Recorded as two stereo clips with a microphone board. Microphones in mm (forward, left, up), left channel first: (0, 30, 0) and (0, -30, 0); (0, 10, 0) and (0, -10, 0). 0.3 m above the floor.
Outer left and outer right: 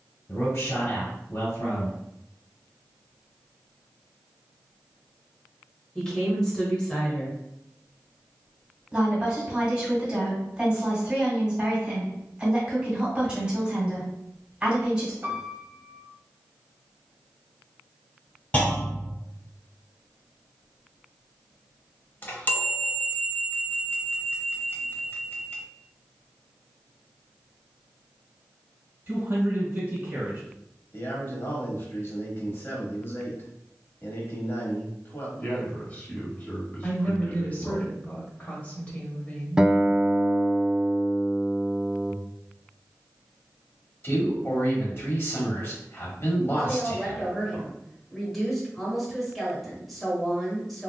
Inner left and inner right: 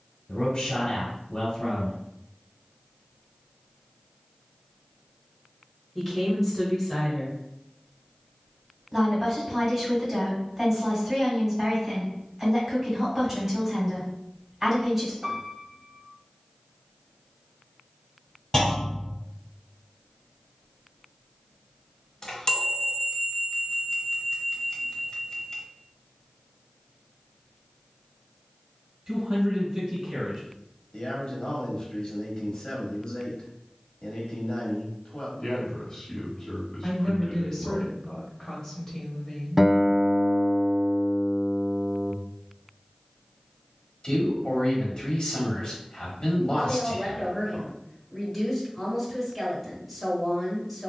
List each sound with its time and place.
0.3 s a man speaking: 45° left (ahead or behind), 1.9 m
6.0 s a woman speaking: 10° left (ahead or behind), 1.4 m
8.9 s a woman speaking: 20° right (ahead or behind), 1.6 m
15.2 s a piano: 30° right (ahead or behind), 1.5 m
18.5 s a clunk: 30° left (ahead or behind), 1.8 m
22.2 s a chime: 35° left (ahead or behind), 0.6 m
29.1 s a man speaking: 35° right (ahead or behind), 1.9 m
30.9 s a man speaking: 45° left (ahead or behind), 1.2 m
35.4 s a man speaking: 30° left (ahead or behind), 1.3 m
36.8 s a woman speaking: 25° left (ahead or behind), 1.2 m
39.6 s a guitar: 10° right (ahead or behind), 0.5 m
44.0 s a man speaking: 45° left (ahead or behind), 1.4 m
46.6 s a woman speaking: centre (ahead or behind), 1.3 m